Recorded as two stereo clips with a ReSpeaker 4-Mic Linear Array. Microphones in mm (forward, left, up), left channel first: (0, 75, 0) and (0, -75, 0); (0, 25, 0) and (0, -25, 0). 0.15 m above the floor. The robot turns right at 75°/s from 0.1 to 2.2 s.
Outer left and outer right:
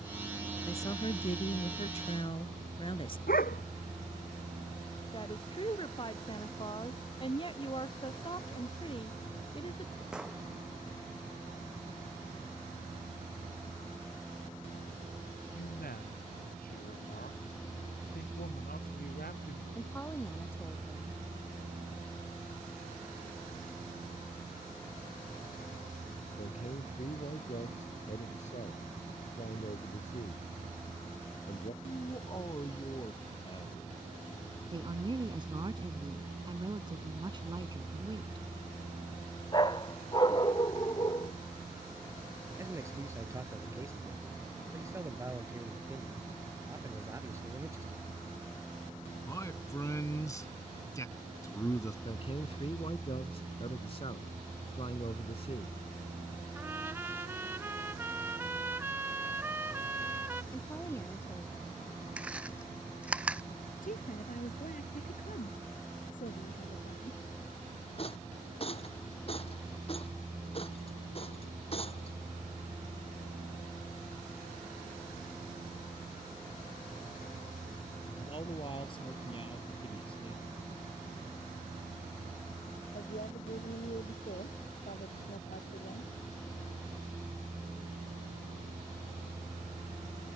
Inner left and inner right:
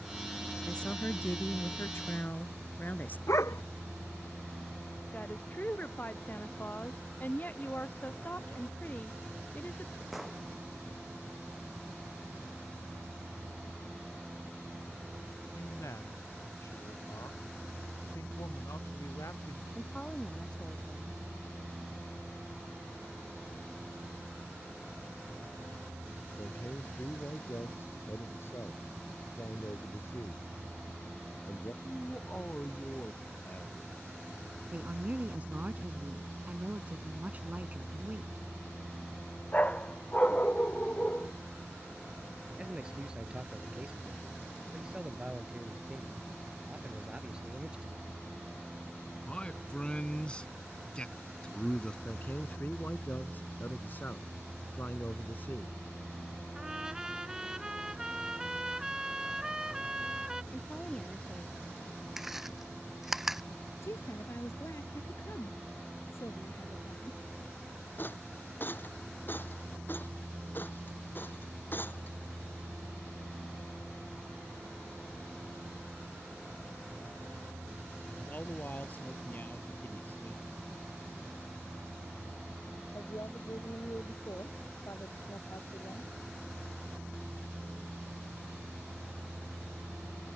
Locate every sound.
0.7 s a woman speaking: 20° left; by 3.2 s 135° left
3.3 s a dog barking: 75° left (ahead or behind)
5.1 s a woman speaking: 35° left (ahead or behind)
10.1 s an explosion: 5° right (ahead or behind)
15.5 s a man speaking: 85° left
19.8 s a woman speaking: 15° left (ahead or behind)
26.4 s a man speaking: 55° left (ahead or behind)
31.8 s a man speaking: 30° left (ahead or behind)
34.7 s a woman speaking: 35° right (ahead or behind)
39.5 s a dog barking: 30° left (ahead or behind)
42.6 s a man speaking: 20° right (ahead or behind)
49.3 s a man speaking: 20° left (ahead or behind)
52.0 s a man speaking: 40° left (ahead or behind)
56.5 s a trumpet: 15° right (ahead or behind)
60.5 s a woman speaking: 15° left (ahead or behind)
62.2 s chewing: 10° right (ahead or behind)
63.8 s a woman speaking: 65° left (ahead or behind)
68.0 s a rattle: 40° left (ahead or behind)
78.2 s a man speaking: 35° left (ahead or behind)
82.9 s a woman speaking: 75° left (ahead or behind)